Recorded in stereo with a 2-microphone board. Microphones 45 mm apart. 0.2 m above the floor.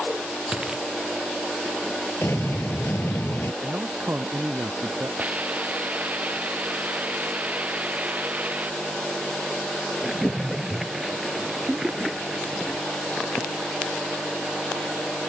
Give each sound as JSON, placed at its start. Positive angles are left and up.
{"t": 0.5, "sound": "a dropped coin", "side_deg": -15}
{"t": 2.2, "sound": "an explosion", "side_deg": 65}
{"t": 3.6, "sound": "a man speaking", "side_deg": -50}
{"t": 5.2, "sound": "a hiss", "side_deg": -35}
{"t": 10.0, "sound": "a splash", "side_deg": -10}